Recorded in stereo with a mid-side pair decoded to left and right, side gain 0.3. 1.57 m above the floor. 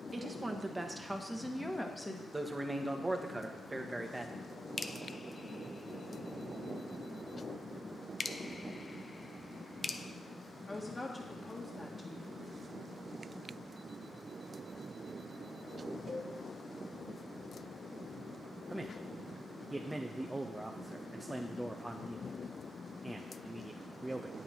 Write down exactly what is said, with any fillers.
It is one of the best houses in Europe, said those who remained on board the cutter. Fared very badly. I was about to propose that to you. Come in. He admitted the older officer and slammed the door upon leaving, and immediately reopened.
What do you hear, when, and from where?
0.1 s a woman speaking: 45° right, 1.6 m; by 2.2 s 20° left, 1.5 m
2.3 s a man speaking: 25° right, 1.4 m
4.8 s dripping: 35° left, 0.7 m
10.7 s a woman speaking: 25° left, 1.6 m
16.1 s a cowbell: 40° right, 2 m
18.7 s a man speaking: 20° right, 0.8 m